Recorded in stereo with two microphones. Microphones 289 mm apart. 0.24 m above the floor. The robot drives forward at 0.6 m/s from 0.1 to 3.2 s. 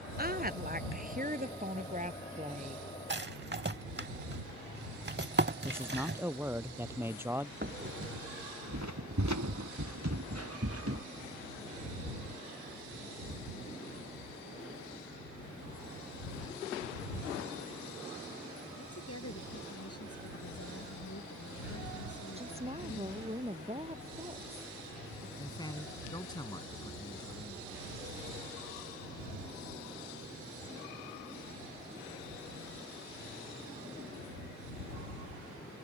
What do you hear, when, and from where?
0.2 s a woman speaking: 35° right (ahead or behind); by 2.8 s 25° right (ahead or behind)
3.1 s a rattle: 40° right (ahead or behind)
5.7 s a man speaking: 10° right (ahead or behind)
7.6 s footsteps: 35° right (ahead or behind); by 11.0 s 50° right (ahead or behind)
18.8 s a woman speaking: 60° left (ahead or behind)
22.3 s a woman speaking: 20° right (ahead or behind)
25.4 s a man speaking: 15° left (ahead or behind)